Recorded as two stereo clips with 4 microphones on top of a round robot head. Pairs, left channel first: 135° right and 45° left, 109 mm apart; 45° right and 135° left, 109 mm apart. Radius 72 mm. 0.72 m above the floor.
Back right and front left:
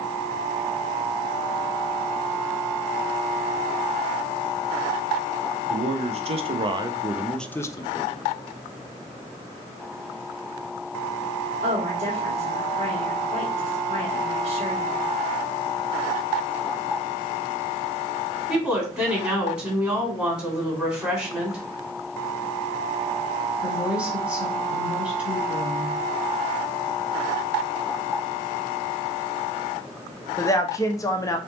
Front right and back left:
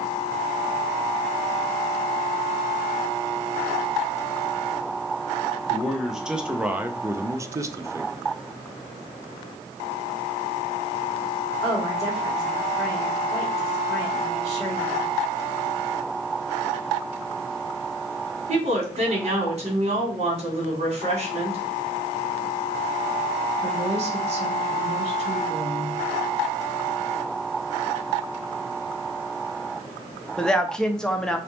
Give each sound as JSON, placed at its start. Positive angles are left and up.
{"t": 5.7, "sound": "a man speaking", "azimuth_deg": 45, "distance_m": 1.1}
{"t": 11.6, "sound": "a woman speaking", "azimuth_deg": 30, "distance_m": 2.0}
{"t": 18.5, "sound": "a woman speaking", "azimuth_deg": 125, "distance_m": 2.0}
{"t": 23.6, "sound": "a woman speaking", "azimuth_deg": 120, "distance_m": 2.0}
{"t": 30.4, "sound": "a man speaking", "azimuth_deg": -120, "distance_m": 0.8}